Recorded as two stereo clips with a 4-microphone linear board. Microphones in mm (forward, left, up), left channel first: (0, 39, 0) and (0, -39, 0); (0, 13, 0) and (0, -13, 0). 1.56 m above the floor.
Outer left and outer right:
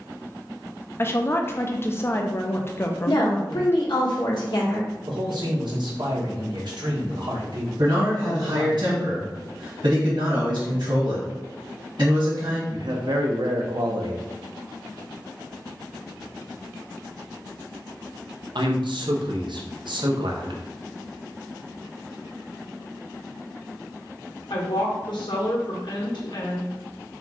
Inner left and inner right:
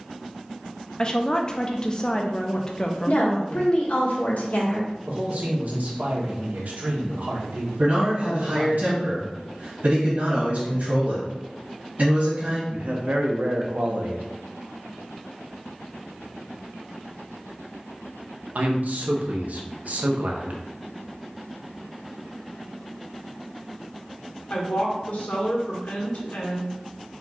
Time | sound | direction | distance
1.0 | a woman speaking | 30° left (ahead or behind) | 0.6 m
3.1 | a woman speaking | 75° left (ahead or behind) | 1.6 m
5.1 | a man speaking | 70° right (ahead or behind) | 1.3 m
7.8 | a man speaking | 80° right | 1.8 m
12.7 | a man speaking | 65° right (ahead or behind) | 0.7 m
18.6 | a man speaking | 85° right | 0.8 m
24.5 | a woman speaking | 80° left | 1.6 m